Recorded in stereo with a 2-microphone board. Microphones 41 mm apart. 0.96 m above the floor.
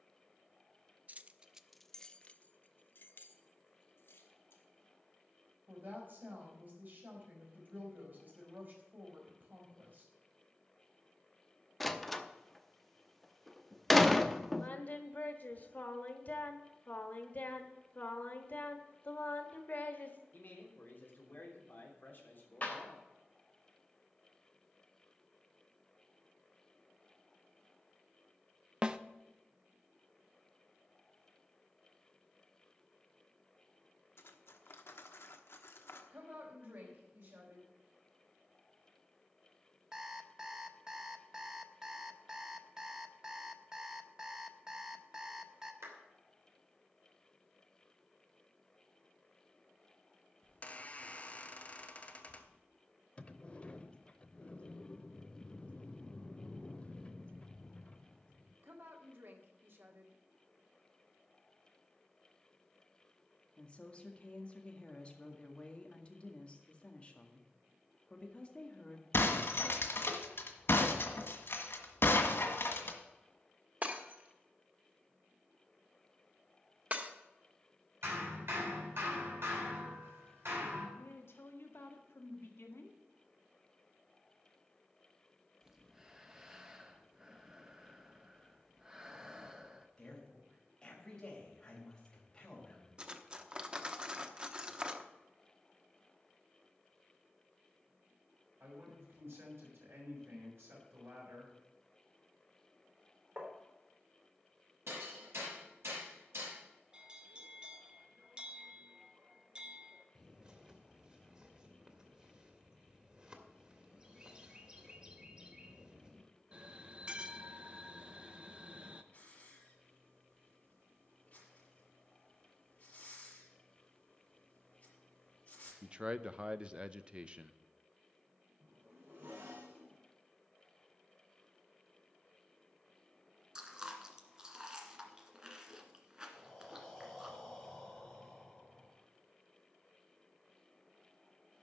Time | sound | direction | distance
1.1 | keys jangling | 40° right (ahead or behind) | 0.6 m
5.7 | a woman speaking | 45° right (ahead or behind) | 3.5 m
11.8 | a door slam | 5° left (ahead or behind) | 0.8 m
14.6 | singing | 45° left (ahead or behind) | 1.2 m
20.3 | a man speaking | 45° left (ahead or behind) | 3 m
22.6 | a clap | 40° left (ahead or behind) | 3.5 m
28.8 | a snare drum | 25° right (ahead or behind) | 0.6 m
34.2 | cutlery clinking | 75° left (ahead or behind) | 1.1 m
36.1 | a woman speaking | 65° right (ahead or behind) | 3.5 m
39.9 | an alarm clock | 15° right (ahead or behind) | 1.1 m
45.8 | a clap | 85° right | 2.5 m
50.4 | a squeak | 35° left (ahead or behind) | 1.1 m
53.2 | a sliding door | 30° left (ahead or behind) | 0.7 m
58.6 | a woman speaking | 65° right (ahead or behind) | 2 m
63.6 | a woman speaking | 25° left (ahead or behind) | 1.8 m
69.1 | breaking glass | 70° left (ahead or behind) | 1.7 m
73.8 | breaking glass | 35° right (ahead or behind) | 1.4 m
78.0 | hammering | 70° right (ahead or behind) | 5 m
81.0 | a woman speaking | 70° left (ahead or behind) | 1.9 m
85.6 | breathing | 15° right (ahead or behind) | 1.1 m
90.0 | a woman speaking | 15° left (ahead or behind) | 4 m
93.0 | cutlery clinking | 20° right (ahead or behind) | 0.9 m
98.6 | a man speaking | 85° right | 6.5 m
103.4 | tapping | 45° right (ahead or behind) | 3 m
104.9 | hammering | 85° right | 6 m
106.9 | a bell | 25° right (ahead or behind) | 1.2 m
110.2 | a bird | 25° right (ahead or behind) | 1.8 m
116.5 | a bell | 25° right (ahead or behind) | 0.8 m
119.1 | a hiss | 35° left (ahead or behind) | 5.5 m
125.8 | a man speaking | 30° right (ahead or behind) | 0.6 m
128.6 | a zipper | 85° right | 5 m
133.6 | chewing | 20° right (ahead or behind) | 1.7 m
136.3 | breathing | 5° left (ahead or behind) | 4 m